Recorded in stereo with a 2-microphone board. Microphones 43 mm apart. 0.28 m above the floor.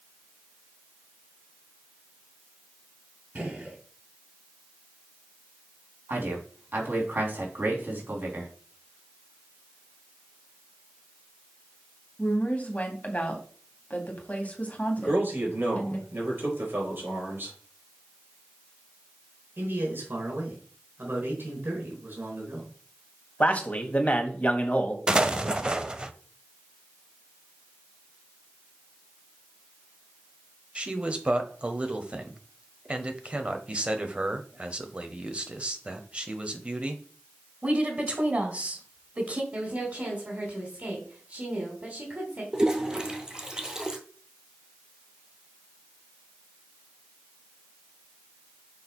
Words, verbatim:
I do. I believe Christ had great physical vigor. Rumors went about that the place was haunted. Girls he had known and never took the fellow's arms. India is far away. About eighteen thirty was long ago. Lastly, the men, young and old. She was but a little thing, and it cannot be said of her, as of Lady Eustace, that she was a beauty. We did it between us. The king... There was no chance for her to escape. She knew, but she could say...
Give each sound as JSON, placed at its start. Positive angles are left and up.
{"t": 3.4, "sound": "a gunshot", "side_deg": -40, "distance_m": 3.0}
{"t": 6.1, "sound": "a man speaking", "side_deg": -55, "distance_m": 3.0}
{"t": 12.2, "sound": "a woman speaking", "side_deg": 40, "distance_m": 2.0}
{"t": 15.0, "sound": "a man speaking", "side_deg": -60, "distance_m": 4.5}
{"t": 19.6, "sound": "a man speaking", "side_deg": -60, "distance_m": 4.0}
{"t": 23.4, "sound": "a man speaking", "side_deg": 35, "distance_m": 1.6}
{"t": 25.1, "sound": "an explosion", "side_deg": -20, "distance_m": 0.5}
{"t": 30.8, "sound": "a man speaking", "side_deg": -25, "distance_m": 1.0}
{"t": 37.6, "sound": "a woman speaking", "side_deg": -35, "distance_m": 2.0}
{"t": 39.5, "sound": "a woman speaking", "side_deg": -40, "distance_m": 2.5}
{"t": 42.5, "sound": "a toilet flushing", "side_deg": -15, "distance_m": 1.3}